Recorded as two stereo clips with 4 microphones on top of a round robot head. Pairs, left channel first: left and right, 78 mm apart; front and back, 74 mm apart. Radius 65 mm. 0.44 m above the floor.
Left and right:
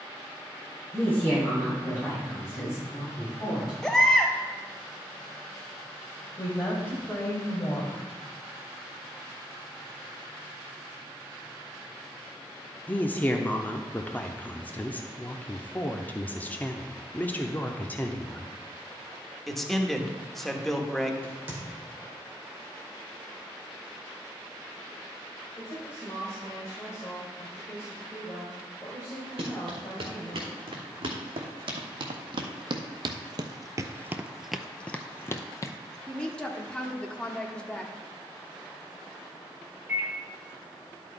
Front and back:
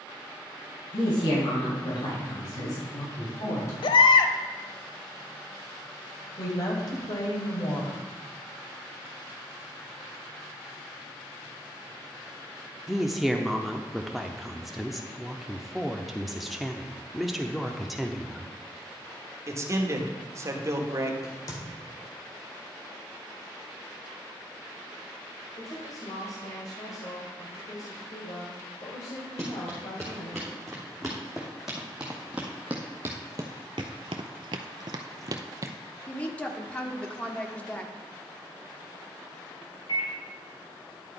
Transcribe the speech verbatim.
These here are not the black monsters I'm looking forward to. We love to play in the water. These here, Mama, replied Constance, walking forward to Missus Channing, Mister York attending her. It's ended, said Bill Gregg. We took a small Spanish vessel off the coast of Cuba, but were soon compelled by the enemy. He leaped up and pounded the Klondiker's back.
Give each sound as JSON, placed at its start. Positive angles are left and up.
{"t": 0.9, "sound": "a woman speaking", "azimuth_deg": 15, "distance_m": 4.0}
{"t": 3.8, "sound": "a baby crying", "azimuth_deg": 5, "distance_m": 0.6}
{"t": 6.4, "sound": "a woman speaking", "azimuth_deg": 25, "distance_m": 2.5}
{"t": 12.9, "sound": "a woman speaking", "azimuth_deg": 90, "distance_m": 0.8}
{"t": 19.5, "sound": "a man speaking", "azimuth_deg": 175, "distance_m": 1.3}
{"t": 21.2, "sound": "a crack", "azimuth_deg": -25, "distance_m": 2.0}
{"t": 25.6, "sound": "a woman speaking", "azimuth_deg": 35, "distance_m": 2.0}
{"t": 29.4, "sound": "running footsteps", "azimuth_deg": -90, "distance_m": 3.0}
{"t": 36.1, "sound": "a woman speaking", "azimuth_deg": 30, "distance_m": 1.2}
{"t": 39.9, "sound": "a microwave", "azimuth_deg": -25, "distance_m": 1.8}